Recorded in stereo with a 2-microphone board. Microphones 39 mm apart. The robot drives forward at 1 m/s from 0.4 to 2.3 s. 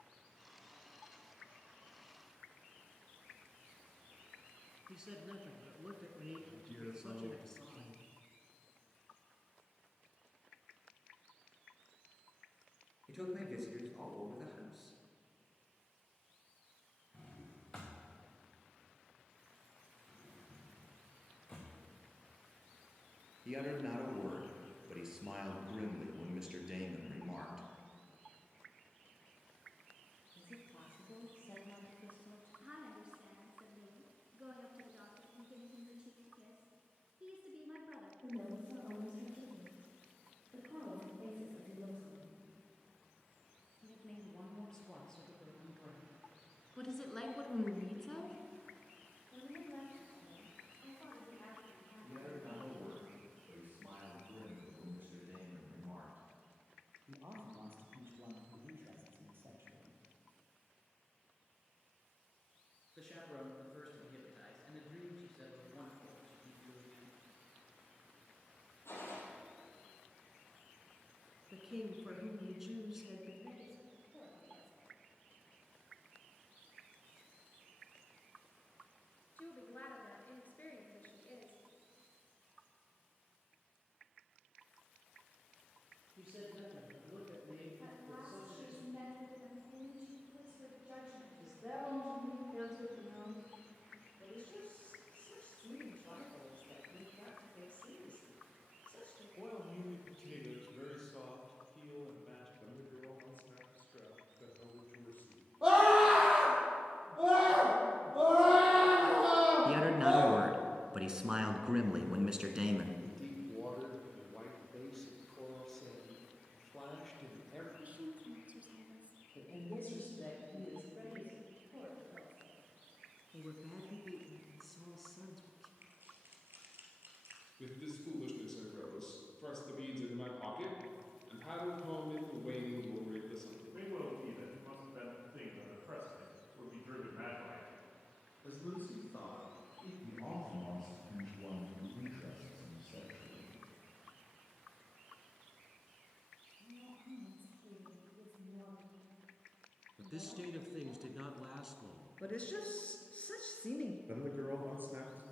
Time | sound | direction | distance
4.9 | a man speaking | 20° right (ahead or behind) | 1.1 m
6.4 | a man speaking | 15° left (ahead or behind) | 1.4 m
13.1 | a man speaking | 5° right (ahead or behind) | 2.5 m
17.1 | a drawer | 20° left (ahead or behind) | 3 m
23.4 | a man speaking | 15° right (ahead or behind) | 2 m
30.4 | a woman speaking | 50° left (ahead or behind) | 2.5 m
32.6 | a woman speaking | 25° right (ahead or behind) | 1.3 m
38.2 | a woman speaking | 35° right (ahead or behind) | 4.5 m
43.8 | a woman speaking | 20° left (ahead or behind) | 3 m
46.8 | a woman speaking | 10° left (ahead or behind) | 1.3 m
49.3 | a woman speaking | 40° left (ahead or behind) | 4.5 m
52.0 | a man speaking | 50° right (ahead or behind) | 4 m
57.1 | a man speaking | 65° right (ahead or behind) | 3 m
63.0 | a man speaking | 10° left (ahead or behind) | 2 m
68.8 | a gunshot | 75° left (ahead or behind) | 2.5 m
71.5 | a woman speaking | 10° right (ahead or behind) | 1.5 m
73.4 | a woman speaking | 10° right (ahead or behind) | 3 m
79.4 | a woman speaking | 45° left (ahead or behind) | 2 m
86.2 | a man speaking | 20° right (ahead or behind) | 3 m
87.8 | a woman speaking | 35° right (ahead or behind) | 4 m
91.4 | a woman speaking | 15° right (ahead or behind) | 5.5 m
94.2 | a woman speaking | 30° left (ahead or behind) | 3.5 m
99.4 | a man speaking | 10° left (ahead or behind) | 2.5 m
102.6 | a man speaking | 50° left (ahead or behind) | 2.5 m
105.6 | a scream | 20° right (ahead or behind) | 4.5 m
109.7 | a man speaking | 20° right (ahead or behind) | 1.1 m
113.0 | a man speaking | 10° left (ahead or behind) | 3 m
117.7 | a woman speaking | 35° right (ahead or behind) | 1.3 m
119.3 | a woman speaking | 45° left (ahead or behind) | 5.5 m
120.9 | a woman speaking | 50° right (ahead or behind) | 5.5 m
123.3 | a woman speaking | 5° left (ahead or behind) | 1.2 m
125.8 | keys jangling | 60° right (ahead or behind) | 1.8 m
127.6 | a man speaking | 15° left (ahead or behind) | 3.5 m
133.6 | a man speaking | 60° right (ahead or behind) | 4 m
138.4 | a man speaking | 50° left (ahead or behind) | 4.5 m
140.0 | a man speaking | 15° left (ahead or behind) | 4 m
146.6 | a woman speaking | 60° right (ahead or behind) | 2.5 m
150.0 | a man speaking | 10° right (ahead or behind) | 1.2 m
152.2 | a woman speaking | 30° left (ahead or behind) | 1.5 m
154.1 | a man speaking | 50° right (ahead or behind) | 2 m